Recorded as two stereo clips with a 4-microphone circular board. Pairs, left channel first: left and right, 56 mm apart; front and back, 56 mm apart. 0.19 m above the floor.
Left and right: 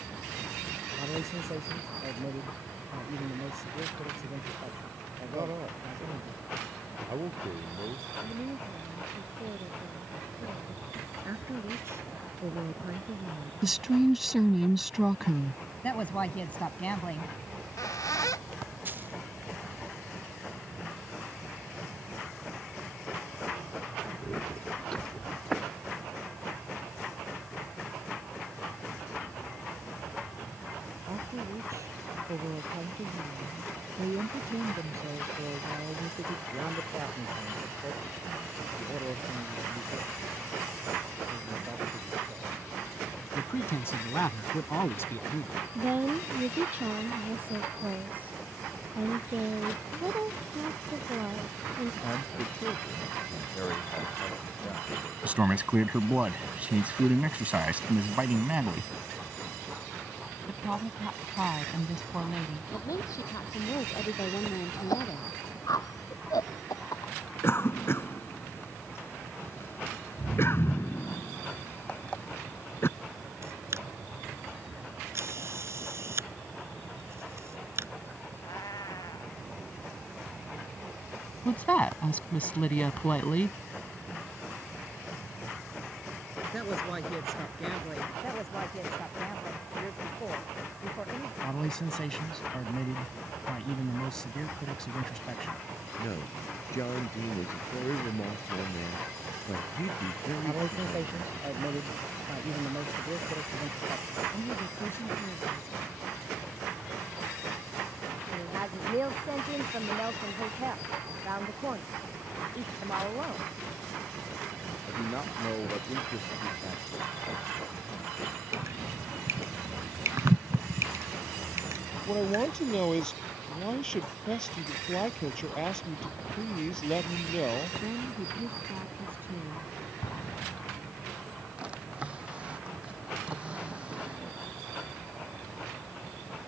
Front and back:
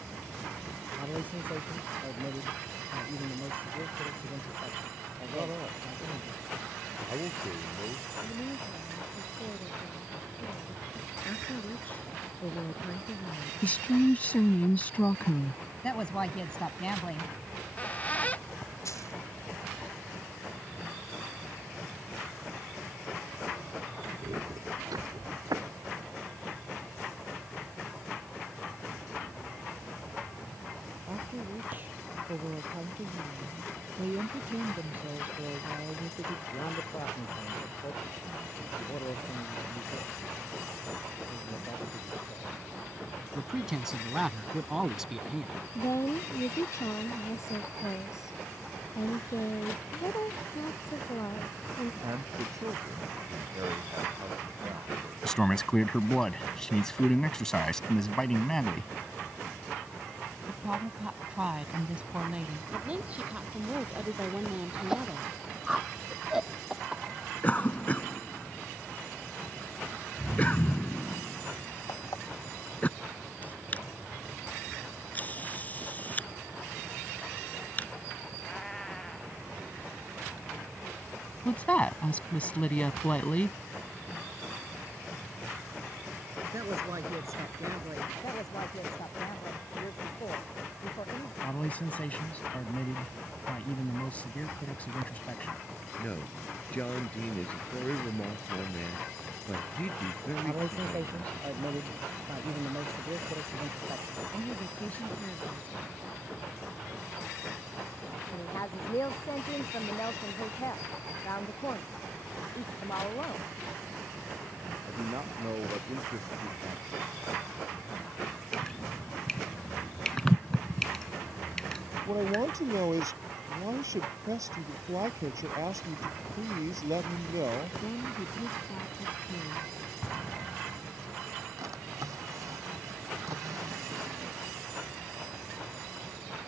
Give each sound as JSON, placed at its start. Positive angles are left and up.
{"t": 1.0, "sound": "a man speaking", "azimuth_deg": -120}
{"t": 5.3, "sound": "a man speaking", "azimuth_deg": -115}
{"t": 8.2, "sound": "a woman speaking", "azimuth_deg": -55}
{"t": 11.2, "sound": "a woman speaking", "azimuth_deg": -55}
{"t": 13.6, "sound": "a woman speaking", "azimuth_deg": -10}
{"t": 15.8, "sound": "a woman speaking", "azimuth_deg": 55}
{"t": 17.5, "sound": "a squeak", "azimuth_deg": 65}
{"t": 18.9, "sound": "a dropped coin", "azimuth_deg": -30}
{"t": 24.2, "sound": "footsteps", "azimuth_deg": 155}
{"t": 31.1, "sound": "a woman speaking", "azimuth_deg": -120}
{"t": 36.5, "sound": "a man speaking", "azimuth_deg": -25}
{"t": 43.4, "sound": "a man speaking", "azimuth_deg": 105}
{"t": 45.8, "sound": "a woman speaking", "azimuth_deg": -30}
{"t": 52.0, "sound": "a man speaking", "azimuth_deg": 160}
{"t": 55.2, "sound": "a man speaking", "azimuth_deg": -65}
{"t": 60.5, "sound": "a woman speaking", "azimuth_deg": -150}
{"t": 62.7, "sound": "a woman speaking", "azimuth_deg": 115}
{"t": 64.8, "sound": "a cough", "azimuth_deg": 100}
{"t": 67.4, "sound": "a cough", "azimuth_deg": 60}
{"t": 71.9, "sound": "an alarm clock", "azimuth_deg": 20}
{"t": 73.4, "sound": "a camera shutter", "azimuth_deg": -55}
{"t": 78.4, "sound": "a cat meowing", "azimuth_deg": 85}
{"t": 81.5, "sound": "a woman speaking", "azimuth_deg": 45}
{"t": 86.5, "sound": "a woman speaking", "azimuth_deg": 180}
{"t": 88.2, "sound": "a woman speaking", "azimuth_deg": 5}
{"t": 91.4, "sound": "a man speaking", "azimuth_deg": 20}
{"t": 96.0, "sound": "a man speaking", "azimuth_deg": 65}
{"t": 100.4, "sound": "a man speaking", "azimuth_deg": -145}
{"t": 104.3, "sound": "a woman speaking", "azimuth_deg": 60}
{"t": 108.3, "sound": "a woman speaking", "azimuth_deg": -35}
{"t": 114.8, "sound": "a man speaking", "azimuth_deg": -175}
{"t": 118.5, "sound": "dripping", "azimuth_deg": -75}
{"t": 122.0, "sound": "a man speaking", "azimuth_deg": 170}
{"t": 127.8, "sound": "a woman speaking", "azimuth_deg": -45}
{"t": 130.0, "sound": "an explosion", "azimuth_deg": 90}
{"t": 131.6, "sound": "a drawer", "azimuth_deg": -160}